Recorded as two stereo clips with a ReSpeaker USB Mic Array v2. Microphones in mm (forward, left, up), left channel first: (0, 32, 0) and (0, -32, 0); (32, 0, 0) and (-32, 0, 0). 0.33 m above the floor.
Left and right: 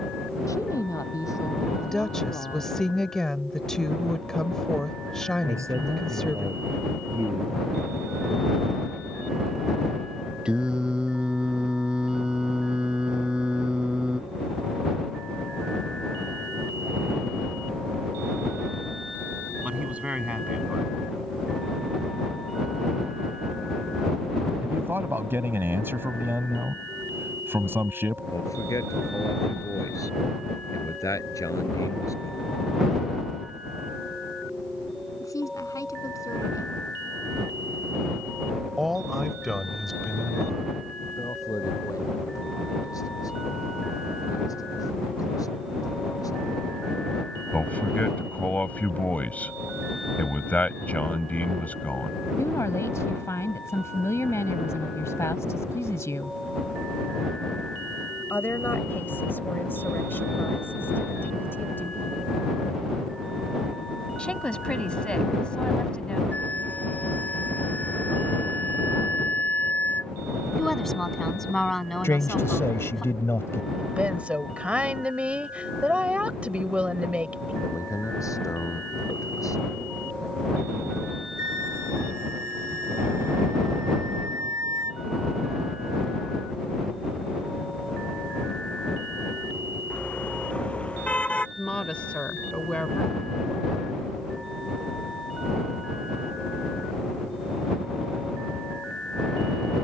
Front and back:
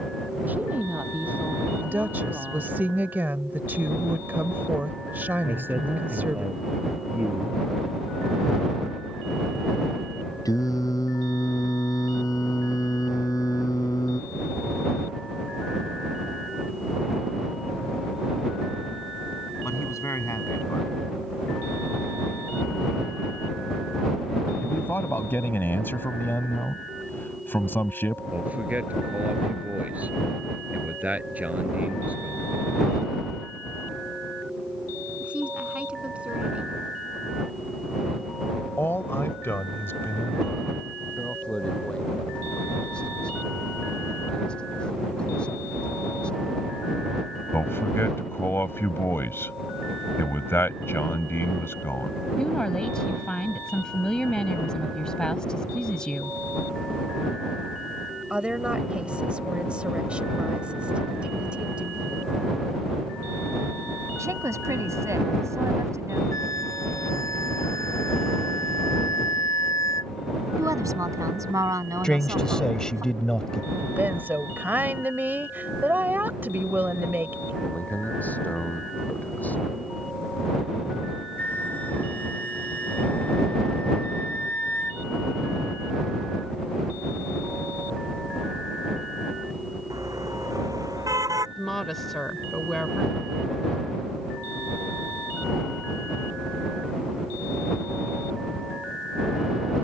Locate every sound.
0.5 s a woman speaking: 120° left; by 2.8 s 115° left
1.8 s a woman speaking: 165° left
5.5 s a man speaking: 120° right
10.4 s singing: 15° right
19.6 s a man speaking: 25° right
24.6 s a man speaking: 45° right
28.3 s a man speaking: 115° left
35.2 s a woman speaking: 110° left
38.8 s a man speaking: straight ahead
41.2 s a man speaking: 75° left
47.5 s a man speaking: 35° left
52.4 s a woman speaking: 75° left
58.3 s a woman speaking: 120° left
64.2 s a woman speaking: 165° left
66.3 s a flute: 30° left
70.6 s a woman speaking: 175° left
72.0 s a man speaking: 75° left
73.8 s a woman speaking: 145° right
77.6 s a man speaking: 65° left
81.4 s a flute: 60° right
89.9 s a car horn: 160° left
91.6 s a woman speaking: 80° left